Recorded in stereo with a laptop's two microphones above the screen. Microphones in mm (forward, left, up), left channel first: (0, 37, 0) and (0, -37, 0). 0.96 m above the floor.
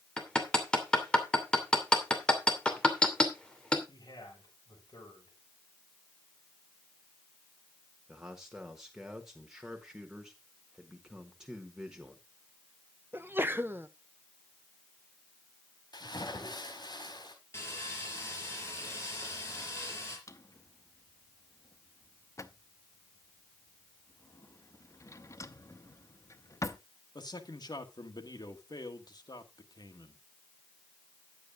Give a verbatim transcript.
He had the third. The hostile scouts and sharpshooters had become too vigilant. A second shot from Benito failed to stop the Cayman.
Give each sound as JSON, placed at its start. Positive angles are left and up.
{"t": 0.2, "sound": "hammering", "side_deg": 15, "distance_m": 2.5}
{"t": 3.9, "sound": "a man speaking", "side_deg": 55, "distance_m": 6.0}
{"t": 8.1, "sound": "a man speaking", "side_deg": -10, "distance_m": 1.2}
{"t": 13.1, "sound": "a sneeze", "side_deg": -25, "distance_m": 0.6}
{"t": 15.9, "sound": "a splash", "side_deg": 60, "distance_m": 4.0}
{"t": 17.5, "sound": "sawing", "side_deg": 35, "distance_m": 5.5}
{"t": 20.3, "sound": "a drawer", "side_deg": 40, "distance_m": 0.6}
{"t": 27.1, "sound": "a man speaking", "side_deg": 60, "distance_m": 1.6}